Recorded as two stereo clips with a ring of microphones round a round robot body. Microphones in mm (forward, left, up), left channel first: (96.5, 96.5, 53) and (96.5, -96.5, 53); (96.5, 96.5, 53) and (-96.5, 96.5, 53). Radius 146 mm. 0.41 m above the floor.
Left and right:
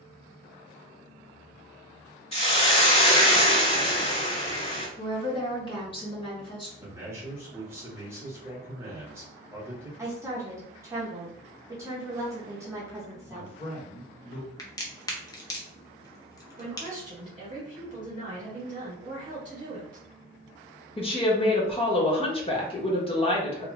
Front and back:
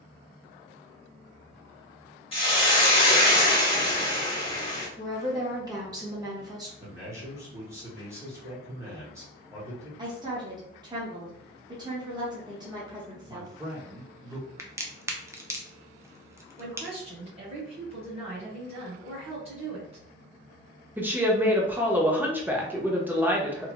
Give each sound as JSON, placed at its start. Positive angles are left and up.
{"t": 2.3, "sound": "a hiss", "azimuth_deg": 45, "distance_m": 1.9}
{"t": 5.0, "sound": "a woman speaking", "azimuth_deg": 125, "distance_m": 1.5}
{"t": 6.8, "sound": "a man speaking", "azimuth_deg": -140, "distance_m": 1.3}
{"t": 10.0, "sound": "a woman speaking", "azimuth_deg": -145, "distance_m": 0.8}
{"t": 13.3, "sound": "a man speaking", "azimuth_deg": 120, "distance_m": 1.1}
{"t": 14.6, "sound": "a crack", "azimuth_deg": 125, "distance_m": 0.7}
{"t": 16.6, "sound": "a woman speaking", "azimuth_deg": -140, "distance_m": 1.3}
{"t": 21.0, "sound": "a woman speaking", "azimuth_deg": 110, "distance_m": 0.8}